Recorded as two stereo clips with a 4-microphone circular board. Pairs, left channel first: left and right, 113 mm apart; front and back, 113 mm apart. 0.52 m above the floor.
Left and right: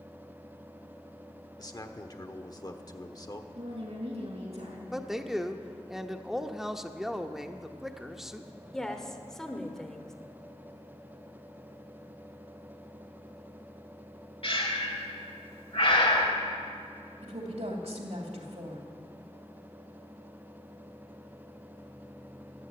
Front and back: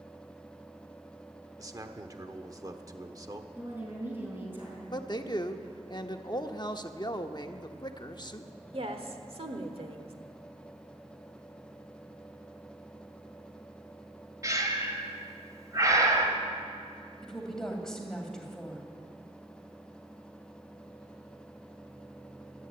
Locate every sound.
1.6 s a man speaking: 130° left, 1.0 m
3.5 s a woman speaking: 110° right, 4.5 m
4.9 s a man speaking: 5° right, 0.8 m
8.7 s a woman speaking: 175° left, 1.5 m
14.4 s breathing: 120° left, 1.8 m
17.2 s a woman speaking: 85° right, 2.5 m